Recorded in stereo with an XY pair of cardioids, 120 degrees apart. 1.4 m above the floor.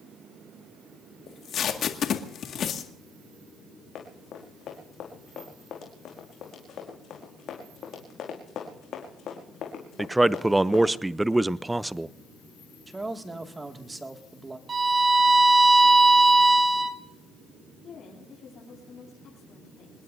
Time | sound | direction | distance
1.3 | tape being pulled | 55° left | 1.9 m
4.0 | running footsteps | 60° left | 5 m
10.0 | a man speaking | 5° right | 0.6 m
12.9 | a man speaking | 15° right | 2 m
14.7 | a violin | 25° right | 2 m
17.8 | a woman speaking | 40° left | 9.5 m